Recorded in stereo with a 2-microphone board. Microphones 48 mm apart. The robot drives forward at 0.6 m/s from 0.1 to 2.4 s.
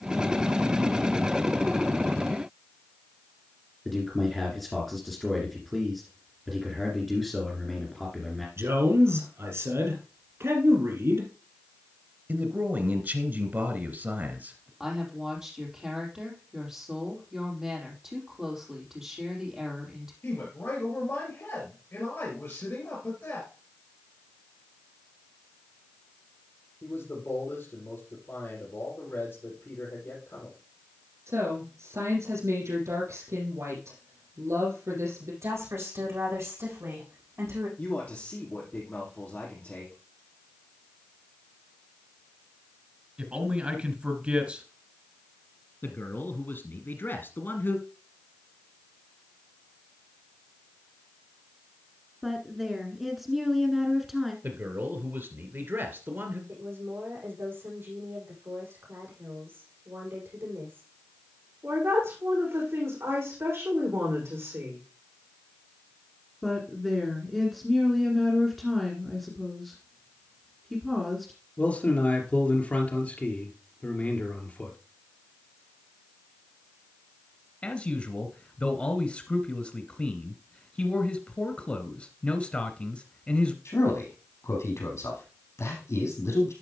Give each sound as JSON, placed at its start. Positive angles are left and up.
{"t": 3.9, "sound": "a man speaking", "side_deg": 0, "distance_m": 2.0}
{"t": 8.6, "sound": "a man speaking", "side_deg": -65, "distance_m": 3.0}
{"t": 12.3, "sound": "a man speaking", "side_deg": -40, "distance_m": 1.8}
{"t": 14.8, "sound": "a woman speaking", "side_deg": -10, "distance_m": 3.5}
{"t": 20.2, "sound": "a man speaking", "side_deg": 50, "distance_m": 3.0}
{"t": 26.8, "sound": "a man speaking", "side_deg": 45, "distance_m": 4.5}
{"t": 31.3, "sound": "a woman speaking", "side_deg": -75, "distance_m": 5.0}
{"t": 35.4, "sound": "a woman speaking", "side_deg": -70, "distance_m": 6.5}
{"t": 37.8, "sound": "a man speaking", "side_deg": 30, "distance_m": 3.5}
{"t": 43.2, "sound": "a man speaking", "side_deg": -25, "distance_m": 1.8}
{"t": 45.8, "sound": "a man speaking", "side_deg": 45, "distance_m": 1.7}
{"t": 52.2, "sound": "a woman speaking", "side_deg": -5, "distance_m": 1.2}
{"t": 54.4, "sound": "a man speaking", "side_deg": -50, "distance_m": 1.9}
{"t": 56.5, "sound": "a woman speaking", "side_deg": -55, "distance_m": 5.5}
{"t": 61.6, "sound": "a woman speaking", "side_deg": -65, "distance_m": 6.5}
{"t": 66.4, "sound": "a woman speaking", "side_deg": 0, "distance_m": 1.7}
{"t": 71.6, "sound": "a man speaking", "side_deg": 30, "distance_m": 2.5}
{"t": 77.6, "sound": "a man speaking", "side_deg": 25, "distance_m": 1.1}
{"t": 83.7, "sound": "a man speaking", "side_deg": 70, "distance_m": 4.5}